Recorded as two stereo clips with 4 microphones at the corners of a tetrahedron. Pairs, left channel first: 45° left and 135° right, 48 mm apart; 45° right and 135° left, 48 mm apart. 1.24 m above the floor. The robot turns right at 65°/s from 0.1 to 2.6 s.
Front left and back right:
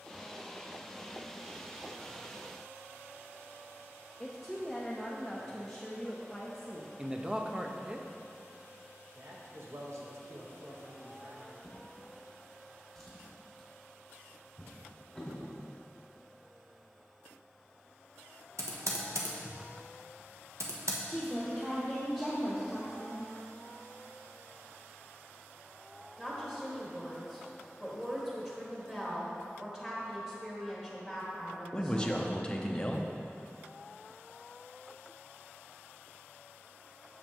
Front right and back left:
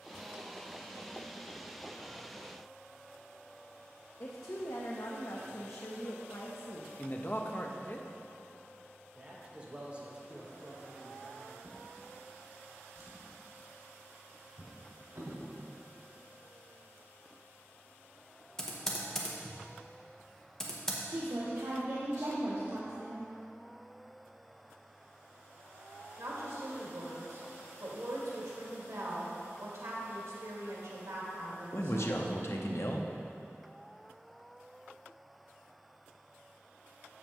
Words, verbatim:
If two men are not enough to ensure you a quiet sleep. In the dog cart pit? That, as well as the pure fluff. She's going to try getting general to talk to them. Not just any words, but words which ring a bell or tap the experiential background. When was your uncle taken ill?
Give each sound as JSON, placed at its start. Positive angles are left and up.
{"t": 4.2, "sound": "a woman speaking", "azimuth_deg": -45, "distance_m": 0.6}
{"t": 7.0, "sound": "a man speaking", "azimuth_deg": -70, "distance_m": 0.5}
{"t": 9.2, "sound": "a man speaking", "azimuth_deg": -155, "distance_m": 1.3}
{"t": 11.6, "sound": "a drawer", "azimuth_deg": 140, "distance_m": 1.8}
{"t": 18.6, "sound": "typing on a keyboard", "azimuth_deg": -125, "distance_m": 0.9}
{"t": 21.1, "sound": "a woman speaking", "azimuth_deg": 140, "distance_m": 1.0}
{"t": 26.2, "sound": "a woman speaking", "azimuth_deg": 150, "distance_m": 1.9}
{"t": 31.7, "sound": "a man speaking", "azimuth_deg": -25, "distance_m": 0.7}